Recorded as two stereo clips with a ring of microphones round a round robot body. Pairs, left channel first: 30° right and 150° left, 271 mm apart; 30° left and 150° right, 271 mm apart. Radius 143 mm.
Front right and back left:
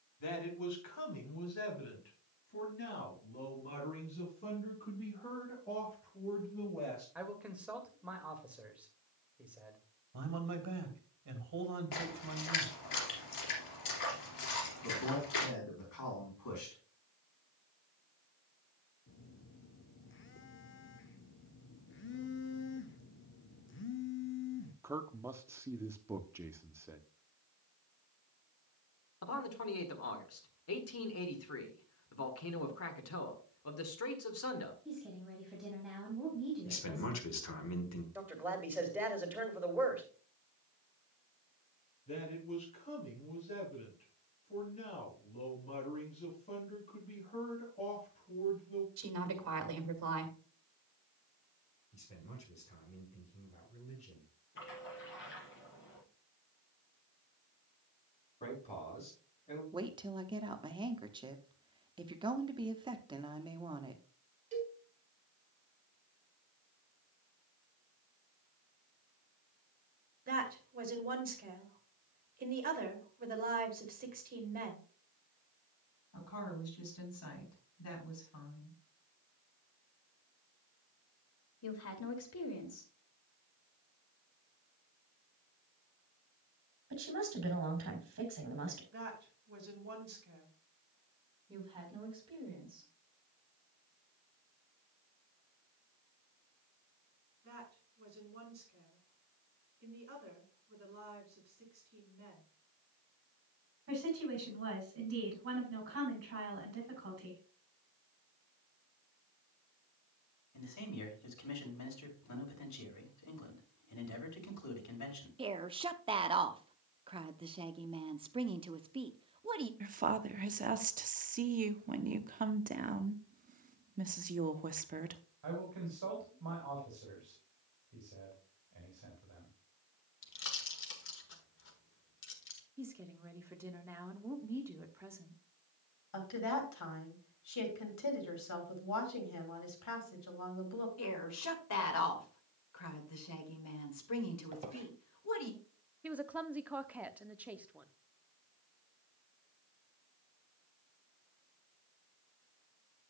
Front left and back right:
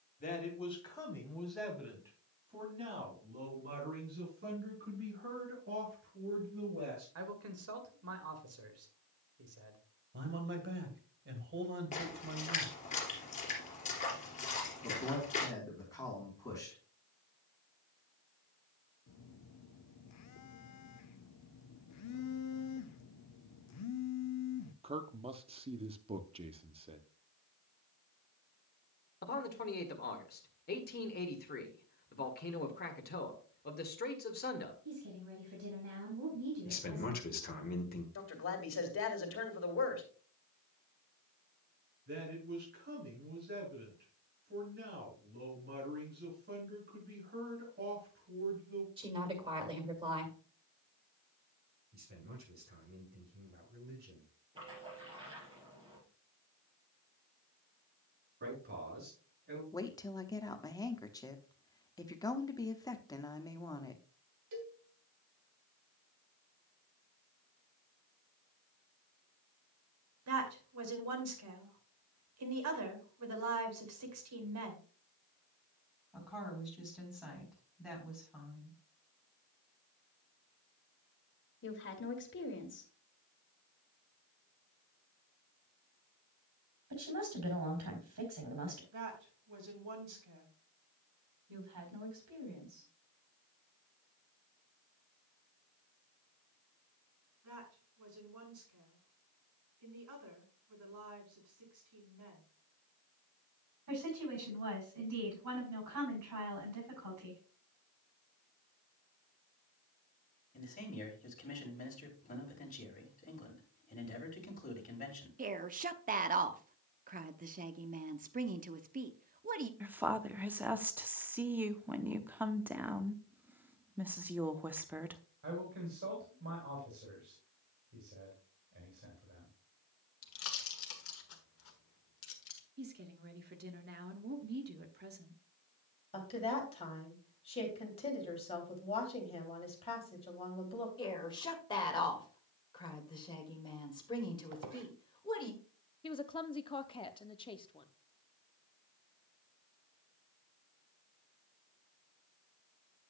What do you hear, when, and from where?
0.2 s a man speaking: 30° right, 3 m; by 7.0 s 110° right, 7.5 m
7.2 s a man speaking: 125° right, 2.0 m
10.1 s a man speaking: 160° left, 2.5 m
11.9 s a splash: 35° right, 3 m
14.8 s a man speaking: 45° right, 4 m
19.1 s a phone buzzing: 15° left, 0.7 m
24.8 s a man speaking: 145° right, 0.7 m
29.2 s a man speaking: 15° right, 1.7 m
34.9 s a woman speaking: 120° right, 3 m
36.6 s a man speaking: 20° right, 1.6 m
38.1 s a man speaking: 65° left, 2.5 m
42.1 s a man speaking: 95° right, 6 m
49.0 s a woman speaking: 140° left, 2 m
51.9 s a man speaking: 95° right, 7 m
54.5 s a splash: 80° right, 5 m
58.4 s a man speaking: 95° right, 6.5 m
59.7 s a woman speaking: 95° left, 1.0 m
64.5 s a cowbell: 145° right, 3 m
70.3 s a woman speaking: 155° right, 2.5 m
76.1 s a woman speaking: 60° right, 4 m
81.6 s a woman speaking: 10° right, 2 m
86.9 s a woman speaking: 170° right, 4.5 m
88.9 s a woman speaking: 160° right, 3.5 m
91.5 s a woman speaking: 140° right, 4 m
97.4 s a woman speaking: 155° right, 5.5 m
103.9 s a woman speaking: 165° right, 5.5 m
110.5 s a man speaking: 30° right, 2.5 m
115.4 s a woman speaking: 160° right, 0.7 m
119.8 s a woman speaking: 135° left, 0.8 m
125.4 s a man speaking: 170° left, 2.5 m
130.2 s a pop: 5° left, 1.6 m
132.8 s a woman speaking: 135° right, 1.3 m
136.1 s a woman speaking: 40° right, 3 m
141.0 s a woman speaking: 40° right, 2 m
144.5 s a squeak: 145° right, 1.2 m
146.0 s a woman speaking: 75° left, 0.7 m